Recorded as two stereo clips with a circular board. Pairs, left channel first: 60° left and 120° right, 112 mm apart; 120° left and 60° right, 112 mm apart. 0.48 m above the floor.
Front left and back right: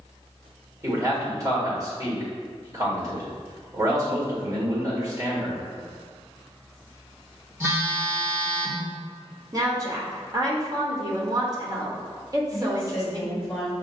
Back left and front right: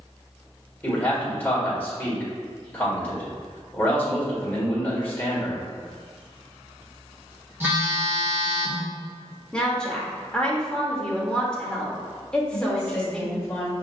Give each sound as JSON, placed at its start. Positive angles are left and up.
{"t": 0.8, "sound": "a man speaking", "azimuth_deg": -170, "distance_m": 1.7}
{"t": 7.6, "sound": "a phone buzzing", "azimuth_deg": -100, "distance_m": 1.3}
{"t": 9.5, "sound": "a woman speaking", "azimuth_deg": -160, "distance_m": 1.1}
{"t": 12.5, "sound": "a woman speaking", "azimuth_deg": 140, "distance_m": 1.4}